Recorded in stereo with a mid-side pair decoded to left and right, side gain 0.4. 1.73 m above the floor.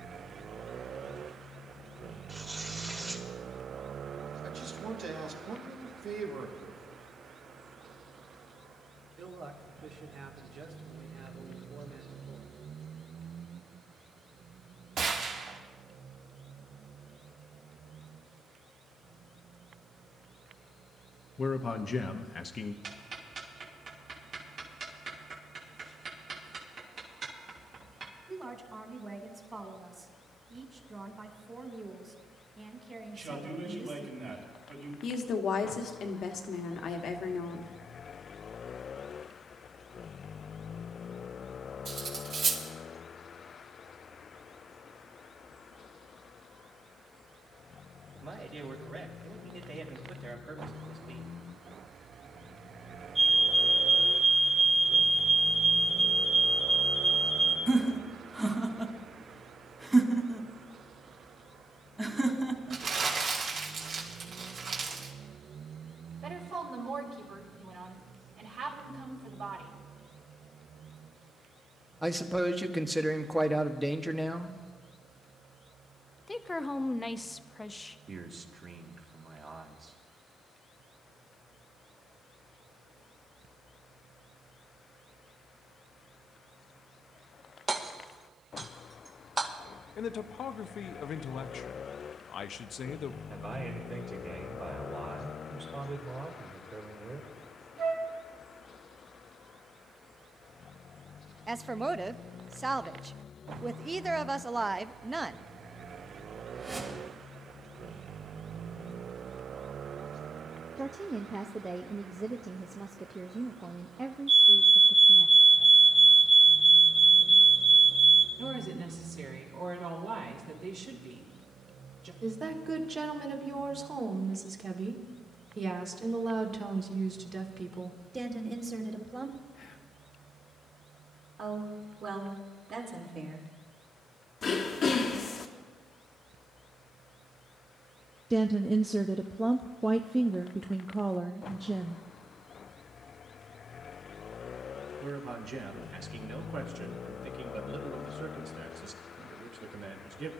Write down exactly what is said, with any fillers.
I just want to ask one favor. Ill luck. This should happen just when we have only four men before. Whereupon Jem, asking, Two large army wagons follow us, each drawn by four mules, and carrying... Shall do as you like in that, but you... He is the wisest and best man I have ever known. My idea were correct. It would mean that they had been put there on purpose to this speed. Better phone the morgue keeper, he went on, and have them come for the body. I suppose you consider him quite out of danger now? Take her home nice, fresh. Tears streamed from my eyes. In the topography of intellection, I should say that... Have I anything to gain by a lie? Responded Bob in the curling lip. As for motive, salvage. With either of us alive, none. D'Artagnan passed the day in exhibiting his musketeer's uniform in every street of the camp. Nor is it necessary, or at all wise, that they should be. Is that good gentleman of yours home, Missus Kebby? He asked, in the loud tones used to deaf people. Danton inserted a plump. Oh, well, that's unfair. Danton inserted a plump, white finger between collar and chin. Whereupon Jem, asking no question, and thinking but little of the circumstances under which the command was given,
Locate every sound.
2.3 s tearing paper: 20° right, 2 m
4.4 s a man speaking: 65° right, 3 m
9.2 s a man speaking: 65° right, 2 m
15.0 s a gunshot: 60° right, 1.5 m
21.4 s a man speaking: 45° left, 0.8 m
22.8 s ticking: 60° right, 2.5 m
28.3 s a woman speaking: 30° right, 3 m
33.1 s a man speaking: 60° right, 5 m
35.0 s a woman speaking: 65° left, 1.4 m
41.9 s cutlery clinking: 65° right, 2.5 m
48.1 s a man speaking: 45° right, 3 m
53.1 s a fire alarm: 25° right, 3 m
57.7 s laughter: 15° right, 2.5 m
62.7 s crumpling: 60° right, 2.5 m
66.2 s a woman speaking: 65° right, 4 m
72.0 s a man speaking: 5° right, 1.2 m
76.3 s a woman speaking: 20° left, 0.8 m
78.1 s a man speaking: 40° right, 2.0 m
87.7 s hammering: 40° right, 1.6 m
90.0 s a man speaking: 65° left, 0.6 m
93.3 s a man speaking: 35° right, 3 m
97.8 s a flute: 55° right, 2.5 m
101.5 s a woman speaking: 20° right, 0.6 m
106.5 s a whoosh: 20° right, 2.5 m
110.8 s a woman speaking: 30° right, 0.7 m
114.3 s a fire alarm: 40° right, 2.5 m
118.4 s a woman speaking: 65° right, 3.5 m
122.2 s a woman speaking: 40° right, 1.9 m
128.1 s a woman speaking: 30° right, 1.8 m
129.5 s whispering: 70° left, 1.3 m
131.4 s a woman speaking: 55° right, 3 m
134.4 s throat clearing: 55° left, 1.2 m
138.3 s a woman speaking: 15° right, 0.6 m
145.0 s a man speaking: 60° right, 2 m